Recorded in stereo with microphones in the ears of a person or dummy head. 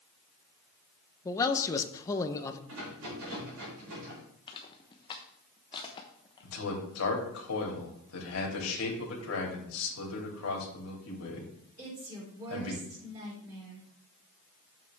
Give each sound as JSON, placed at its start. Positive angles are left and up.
{"t": 1.2, "sound": "a man speaking", "side_deg": 20, "distance_m": 0.8}
{"t": 2.7, "sound": "a rattle", "side_deg": -75, "distance_m": 5.5}
{"t": 4.5, "sound": "crushing", "side_deg": 25, "distance_m": 1.0}
{"t": 6.4, "sound": "a man speaking", "side_deg": 85, "distance_m": 2.5}
{"t": 11.8, "sound": "a woman speaking", "side_deg": -25, "distance_m": 4.0}